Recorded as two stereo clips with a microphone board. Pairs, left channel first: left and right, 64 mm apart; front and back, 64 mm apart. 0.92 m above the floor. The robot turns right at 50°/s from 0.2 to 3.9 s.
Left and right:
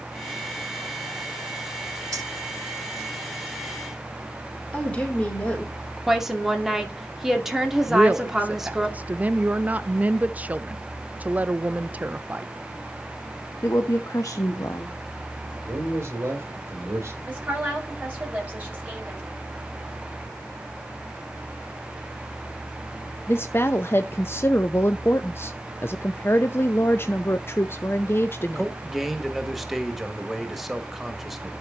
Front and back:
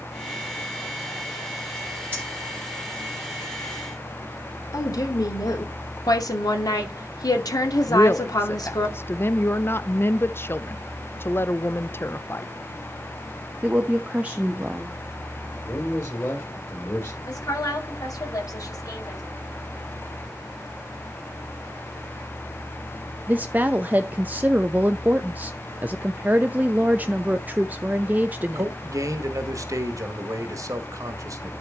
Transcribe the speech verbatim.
Oh, dear me, no. Twice in one night he had turned his really, eyes upon this girl. To them you are not men but children, to let a woman terrify you. It will be a crushing blow. When was left to mercy? Miss Carlyle compressed her lips as she scanned them. This battle had considerable importance, as a comparatively large number of troops were engaged in it. Hope gained another stage on the way to self-consciousness.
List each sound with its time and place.
2.1 s keys jangling: 125° right, 8 m; by 2.2 s 120° right, 8 m
4.7 s a woman speaking: 20° left, 3 m
6.1 s a woman speaking: 5° right, 2.5 m
7.9 s a woman speaking: 35° right, 0.6 m
13.6 s a woman speaking: 115° left, 1.0 m
15.7 s a man speaking: 45° right, 3.5 m
17.2 s a woman speaking: 25° right, 5.5 m
23.3 s a woman speaking: 125° left, 0.5 m
28.6 s a man speaking: straight behind, 1.6 m